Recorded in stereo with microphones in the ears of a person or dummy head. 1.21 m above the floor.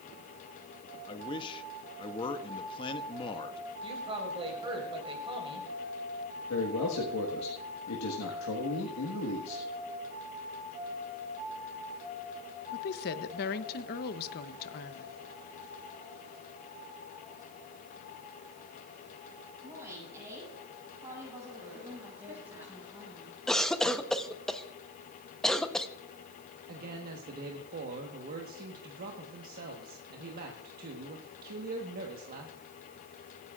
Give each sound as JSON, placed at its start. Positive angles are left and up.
{"t": 1.1, "sound": "a man speaking", "side_deg": 25, "distance_m": 0.8}
{"t": 3.8, "sound": "a woman speaking", "side_deg": -30, "distance_m": 4.5}
{"t": 6.5, "sound": "a man speaking", "side_deg": 85, "distance_m": 1.6}
{"t": 12.7, "sound": "a woman speaking", "side_deg": 50, "distance_m": 0.8}
{"t": 19.6, "sound": "a woman speaking", "side_deg": -20, "distance_m": 7.5}
{"t": 21.8, "sound": "a woman speaking", "side_deg": -15, "distance_m": 6.0}
{"t": 23.5, "sound": "a cough", "side_deg": 0, "distance_m": 0.9}
{"t": 26.7, "sound": "a man speaking", "side_deg": -45, "distance_m": 1.3}